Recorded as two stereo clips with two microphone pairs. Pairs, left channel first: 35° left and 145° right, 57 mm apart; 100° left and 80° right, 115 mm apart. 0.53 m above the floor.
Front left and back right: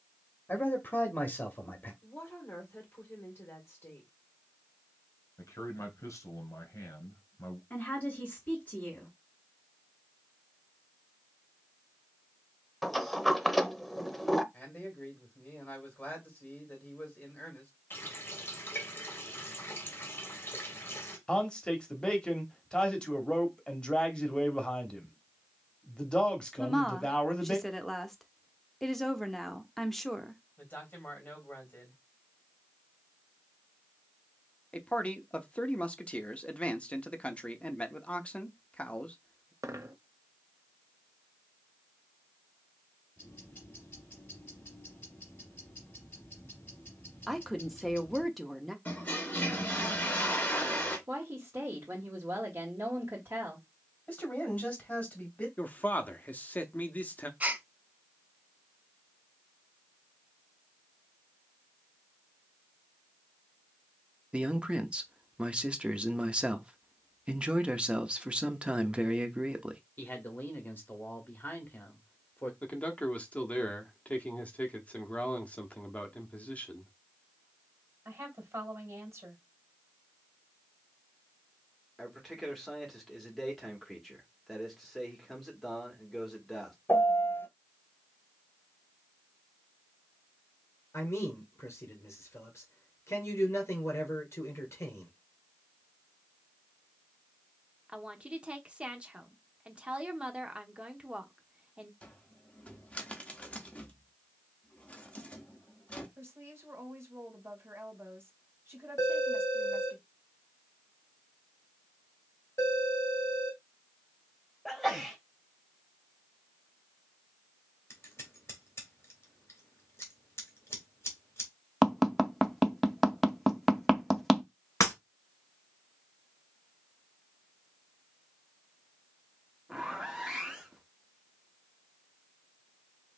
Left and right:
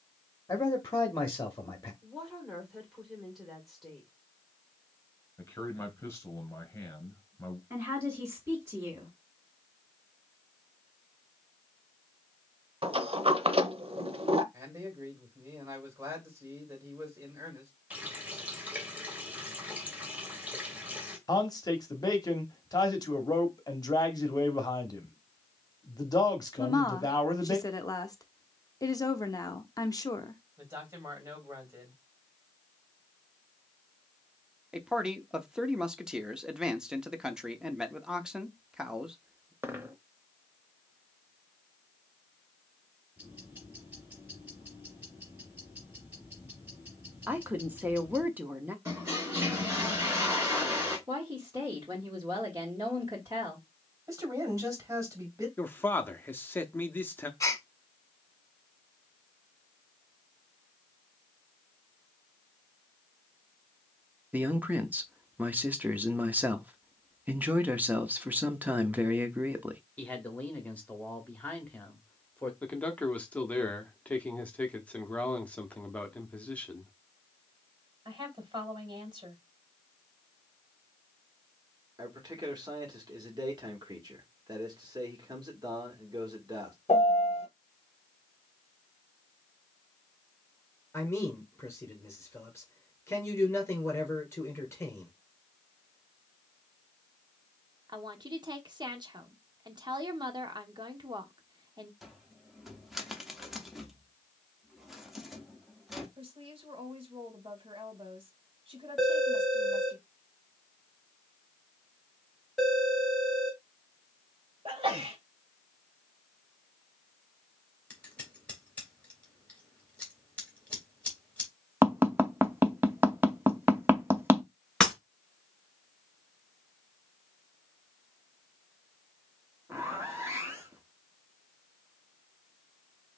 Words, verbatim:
I rather pride myself on my pen. What on earth had put him into that state? I carried my pistol in my hand. My... And how did he speak to you? And they agreed with me, and I was glad to see that he was in earnest. Hans takes the bacon, ties it to a rope, and drags it away behind him. The dogs come Mama, to devour the bacon. She said at last. It is over now, I'm sure. But Doctor Martineau grunted. A party of thirty musketeers advanced into the country and met with oxen, cows. I couldn't say a word to her now. Why he stayed when he was well again, no one could tell. Mister Riordan just has to be bit. Your father has set me this time. The young prince, my sisters and myself, enjoyed ourselves for some time very agreeably. He had to lean against the wall behind him, for the conductor was still there, taking his tickets and growling something about imposition. I have the following answer. Our particular scientist is a daytime creature. That is to say, he comes at dawn and goes at dusk. I mean, proceeded Missus Phillips, can you do nothing whatever to entertain? I want you to take Sanch home and tell your mother I'm going to walk and... Her sleeves were always rolled above her elbows. She could have taken us through musket...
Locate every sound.
0.5 s a man speaking: 55° left, 1.2 m
2.0 s a woman speaking: 5° left, 2.5 m
5.4 s a man speaking: 30° left, 2.5 m
7.7 s a woman speaking: 15° right, 3.5 m
12.8 s a sliding door: 50° right, 0.6 m
14.5 s a man speaking: 20° right, 2.5 m
17.9 s a running tap: 5° right, 1.3 m
21.3 s a man speaking: 100° left, 1.0 m
26.6 s a woman speaking: 125° left, 0.7 m
30.6 s a man speaking: 15° right, 3 m
34.7 s a man speaking: 10° right, 0.7 m
39.6 s a dropped coin: 145° right, 0.7 m
43.2 s ticking: 10° right, 3 m
47.3 s a woman speaking: 60° right, 0.8 m
48.9 s a toilet flushing: 15° right, 2.5 m
51.1 s a woman speaking: 115° right, 1.9 m
54.1 s a man speaking: 20° right, 2.5 m
55.6 s a man speaking: 45° left, 0.7 m
57.4 s a gasp: 160° left, 0.6 m
64.3 s a man speaking: 120° right, 0.7 m
70.0 s a man speaking: 35° left, 1.4 m
72.6 s a man speaking: 35° left, 0.9 m
78.0 s a woman speaking: 120° right, 2.5 m
82.0 s a man speaking: 50° right, 1.8 m
86.9 s a piano: 80° left, 0.7 m
90.9 s a man speaking: 35° left, 2.5 m
97.9 s a woman speaking: 85° right, 0.9 m
102.0 s a cupboard door: straight ahead, 1.0 m
106.2 s a woman speaking: 110° right, 2 m
109.0 s a phone ringing: 10° left, 1.8 m
114.7 s a sneeze: 50° right, 1.8 m
117.9 s scissors: 25° left, 2 m
121.8 s tapping: 55° right, 0.6 m
124.8 s breaking glass: 15° left, 2.5 m
129.7 s a zipper: 80° right, 1.1 m